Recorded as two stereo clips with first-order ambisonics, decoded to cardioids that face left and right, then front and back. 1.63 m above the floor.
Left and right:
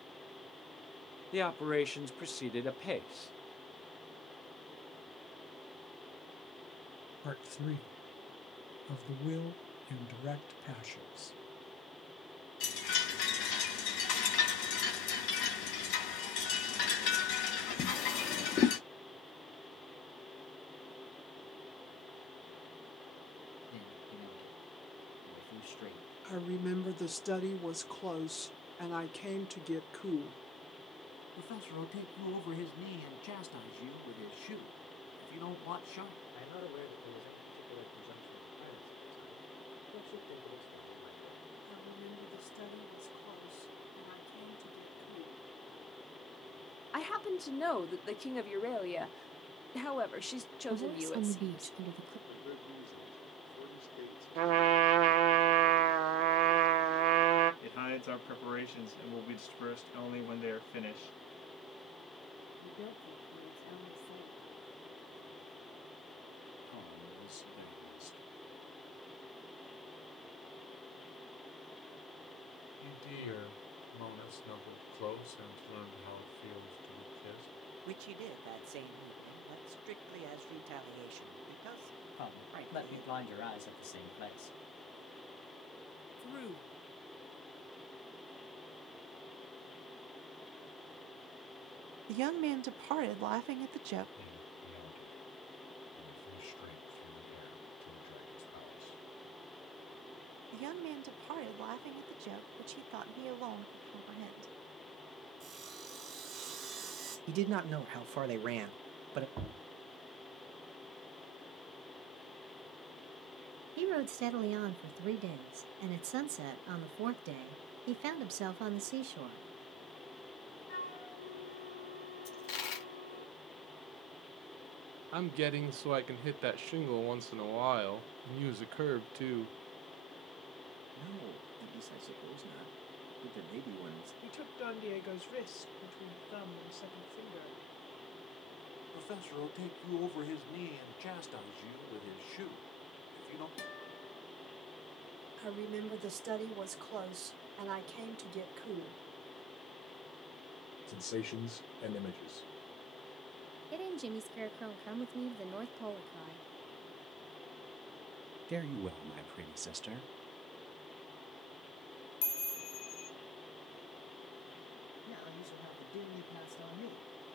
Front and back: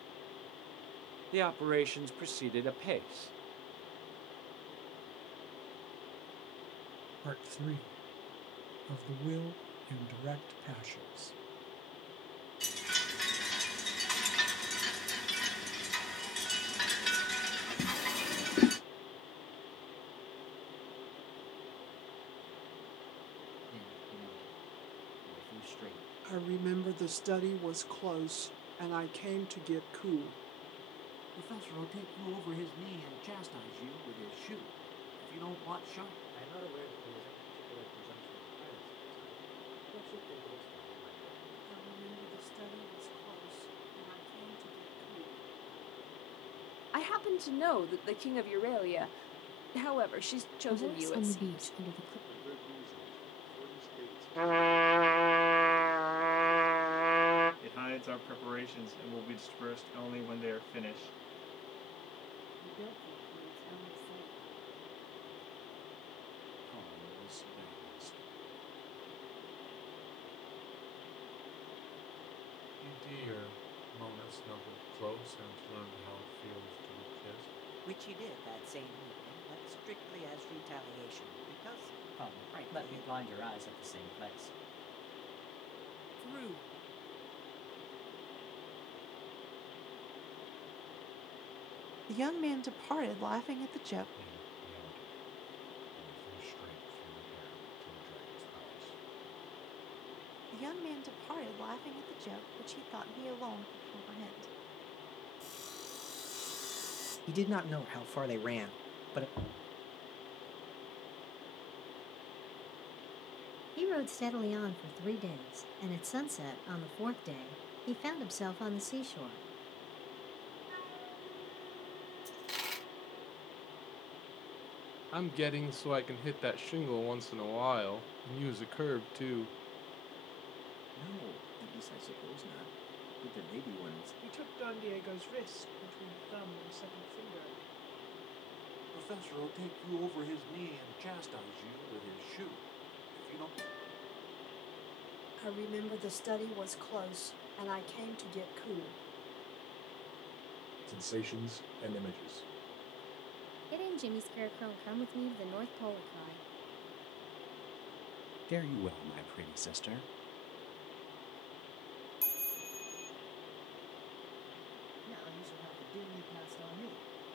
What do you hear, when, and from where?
1.3 s a man speaking: 170° left, 0.6 m
7.2 s a man speaking: 150° left, 1.1 m
12.6 s a chime: 90° left, 3.5 m
17.8 s a drawer: 45° left, 0.9 m
23.7 s a man speaking: 110° left, 1.8 m
26.2 s a woman speaking: 175° left, 0.7 m
31.4 s a man speaking: 75° left, 2 m
36.3 s a man speaking: 80° left, 1.7 m
41.6 s a woman speaking: 90° left, 3.5 m
46.9 s a woman speaking: 10° left, 0.7 m
50.7 s a woman speaking: 60° right, 0.8 m
52.3 s a man speaking: 100° left, 3.5 m
54.4 s a trumpet: 95° right, 1.0 m
57.6 s a man speaking: 70° left, 2.0 m
62.6 s a woman speaking: 110° left, 1.5 m
66.7 s a man speaking: 115° left, 3.5 m
72.8 s a man speaking: 95° left, 2.5 m
77.8 s a man speaking: 110° right, 0.9 m
82.2 s a man speaking: 80° left, 2 m
86.2 s a woman speaking: 70° left, 0.6 m
92.1 s a woman speaking: 95° right, 0.6 m
94.2 s a man speaking: 95° left, 3.5 m
100.5 s a woman speaking: 90° right, 0.7 m
105.4 s sawing: 55° right, 2 m
107.3 s a man speaking: 70° right, 0.8 m
109.4 s a thud: 90° right, 2.0 m
113.8 s a woman speaking: 80° right, 0.8 m
120.7 s a flute: 125° left, 2.5 m
122.2 s a dropped coin: 90° left, 2.5 m
125.1 s a man speaking: 75° right, 0.6 m
130.9 s a man speaking: 65° right, 0.9 m
134.2 s a woman speaking: 125° left, 1.4 m
138.9 s a man speaking: 115° left, 1.3 m
143.6 s a guitar: 65° left, 1.8 m
145.4 s a woman speaking: 40° right, 1.5 m
150.9 s a man speaking: 125° left, 1.3 m
153.7 s a woman speaking: 165° right, 0.5 m
158.5 s a woman speaking: 20° right, 0.6 m
162.2 s a chime: 85° left, 2 m
165.1 s a man speaking: 125° left, 2.5 m